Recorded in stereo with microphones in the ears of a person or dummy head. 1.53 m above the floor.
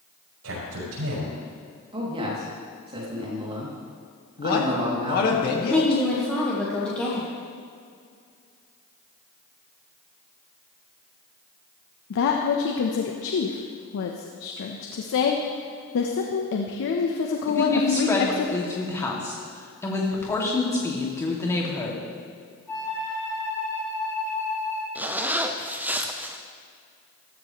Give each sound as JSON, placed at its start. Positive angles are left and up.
{"t": 0.4, "sound": "a man speaking", "side_deg": -85, "distance_m": 5.5}
{"t": 1.9, "sound": "a man speaking", "side_deg": -25, "distance_m": 3.0}
{"t": 4.4, "sound": "a man speaking", "side_deg": 50, "distance_m": 2.0}
{"t": 5.7, "sound": "a woman speaking", "side_deg": 5, "distance_m": 1.7}
{"t": 12.1, "sound": "a woman speaking", "side_deg": 65, "distance_m": 1.0}
{"t": 17.5, "sound": "a woman speaking", "side_deg": 20, "distance_m": 2.5}
{"t": 22.7, "sound": "a flute", "side_deg": 15, "distance_m": 4.5}
{"t": 24.9, "sound": "a zipper", "side_deg": -5, "distance_m": 0.7}